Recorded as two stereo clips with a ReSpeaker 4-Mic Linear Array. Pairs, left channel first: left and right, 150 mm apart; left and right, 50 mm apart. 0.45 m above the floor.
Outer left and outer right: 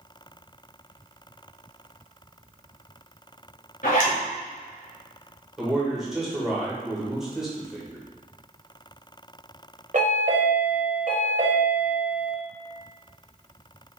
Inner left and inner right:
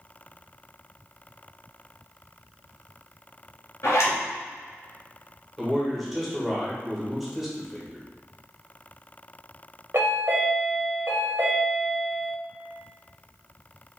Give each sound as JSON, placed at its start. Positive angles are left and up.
{"t": 3.8, "sound": "a zipper", "side_deg": 65, "distance_m": 1.6}
{"t": 5.6, "sound": "a man speaking", "side_deg": -5, "distance_m": 1.5}
{"t": 9.9, "sound": "a chime", "side_deg": -60, "distance_m": 1.4}